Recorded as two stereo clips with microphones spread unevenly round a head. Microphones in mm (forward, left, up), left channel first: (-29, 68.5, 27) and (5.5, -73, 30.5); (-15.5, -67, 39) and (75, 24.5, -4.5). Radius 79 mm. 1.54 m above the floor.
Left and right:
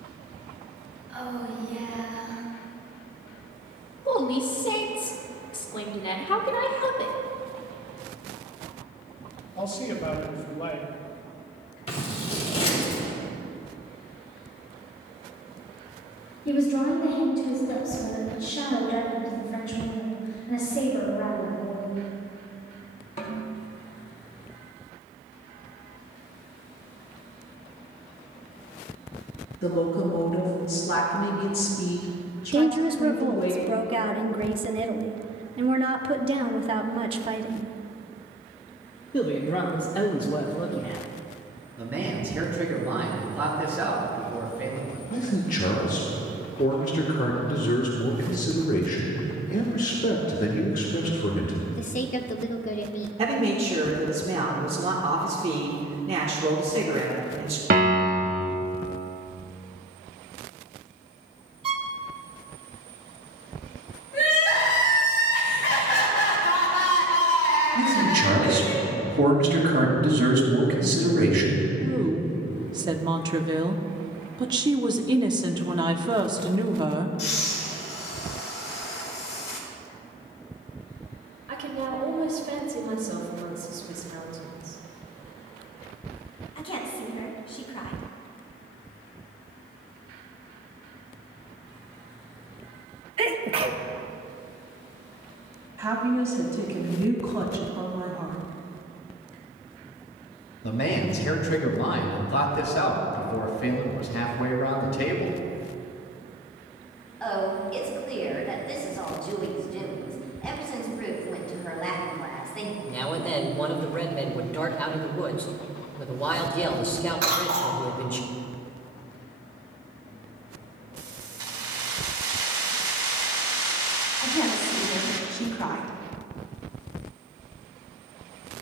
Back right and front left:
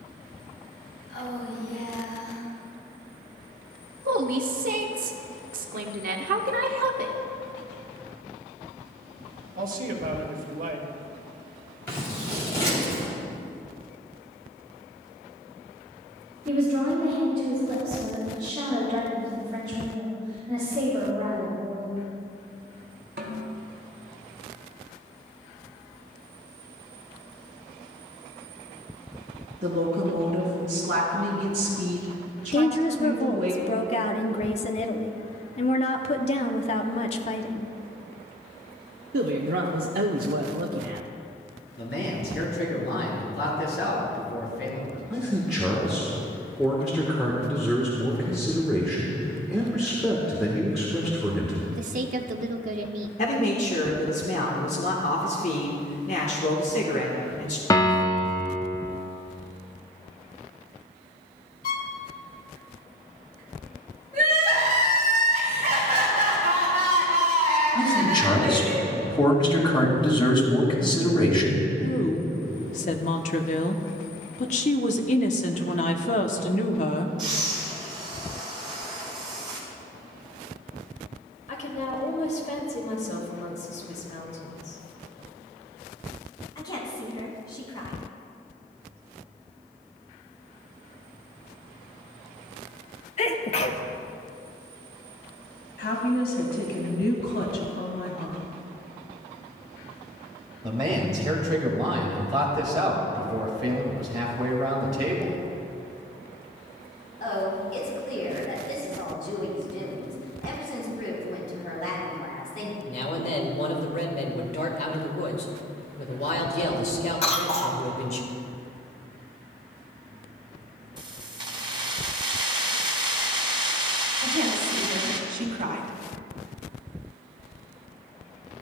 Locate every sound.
1.1 s a woman speaking: 160° right, 4.5 m
4.0 s a woman speaking: 40° left, 0.8 m
9.6 s a man speaking: 45° left, 1.4 m
11.9 s scissors: 150° left, 3 m
16.4 s a woman speaking: 135° left, 4 m
23.2 s a snare drum: 70° left, 1.7 m
29.6 s a woman speaking: 90° left, 4 m
32.5 s a woman speaking: 130° right, 0.7 m
39.1 s a man speaking: 40° left, 0.7 m
41.8 s a man speaking: 155° right, 3.5 m
45.1 s a man speaking: 140° left, 1.2 m
51.7 s a woman speaking: 65° left, 0.5 m
53.2 s a man speaking: 125° right, 1.3 m
57.7 s a piano: 95° right, 0.8 m
61.6 s a violin: 130° right, 0.9 m
64.1 s crying: 100° left, 3.5 m
67.8 s a man speaking: 80° right, 2.5 m
71.8 s a woman speaking: 135° right, 0.8 m
77.2 s breathing: 110° left, 1.9 m
81.5 s a woman speaking: 110° right, 2.5 m
86.5 s a woman speaking: 155° left, 2 m
93.2 s a sneeze: 125° right, 0.8 m
95.8 s a woman speaking: 150° right, 1.8 m
100.6 s a man speaking: 110° left, 1.9 m
107.2 s a woman speaking: 175° right, 4 m
112.9 s a man speaking: straight behind, 1.5 m
117.2 s a cough: 95° right, 2 m
121.0 s keys jangling: 15° right, 1.6 m
124.2 s a woman speaking: 40° left, 1.9 m